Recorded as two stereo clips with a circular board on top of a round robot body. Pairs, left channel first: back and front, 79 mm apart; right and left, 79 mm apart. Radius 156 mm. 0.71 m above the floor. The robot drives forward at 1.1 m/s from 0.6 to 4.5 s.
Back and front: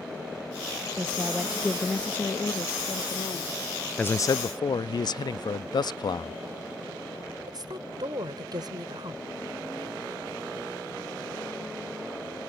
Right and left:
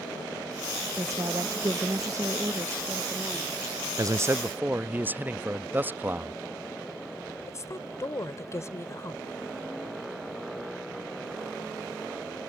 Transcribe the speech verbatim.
That's why I like to give the necessary orders for the command. As I said before, he is heading for a dust cloud. It's not Thor that gives me the hump.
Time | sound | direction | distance
1.0 | a woman speaking | 55° left | ?
4.0 | a man speaking | 110° left | ?
7.5 | a woman speaking | 35° right | ?